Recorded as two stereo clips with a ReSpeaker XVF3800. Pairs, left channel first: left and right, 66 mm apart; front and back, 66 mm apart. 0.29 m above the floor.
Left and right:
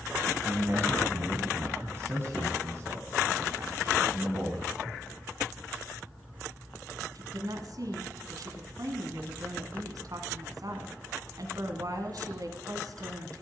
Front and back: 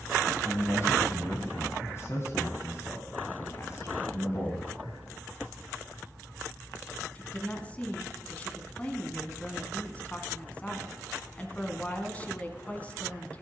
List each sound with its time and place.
0.5 s a man speaking: 45° right, 2.5 m
7.2 s a woman speaking: 70° right, 2 m